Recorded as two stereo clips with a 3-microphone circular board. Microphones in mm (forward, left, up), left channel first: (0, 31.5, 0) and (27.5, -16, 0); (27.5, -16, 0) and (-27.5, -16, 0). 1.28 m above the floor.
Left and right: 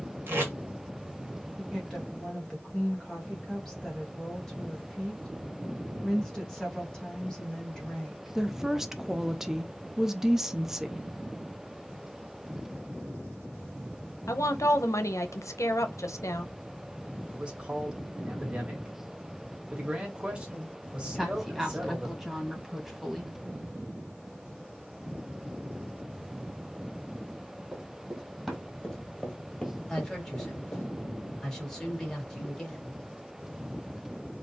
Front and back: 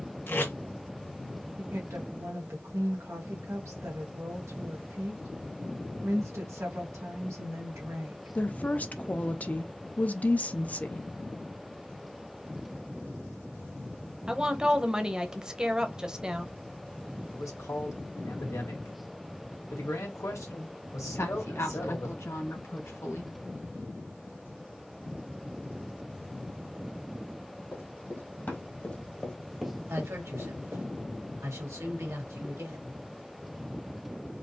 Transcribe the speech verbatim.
He picked up one of the clean coffee cups that had rolled to her feet, rinsed it several times, and then drank. Their first quality was decency. I want all the money I can scare up just now. It was called an epidemic. But the grand question was still Patsy asked Uncle John reproachfully. I've heard you, sir. I shall soon be at you again.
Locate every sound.
0.3 s tape being pulled: 25° right, 1.5 m
1.6 s a woman speaking: 160° right, 1.3 m
8.3 s a woman speaking: 15° left, 0.5 m
14.3 s a woman speaking: 105° left, 0.7 m
17.3 s a man speaking: 10° left, 1.5 m
21.1 s a woman speaking: 25° left, 1.3 m
27.7 s running footsteps: 15° left, 2 m; by 30.9 s 155° left, 1.7 m
29.9 s a man speaking: 160° right, 2 m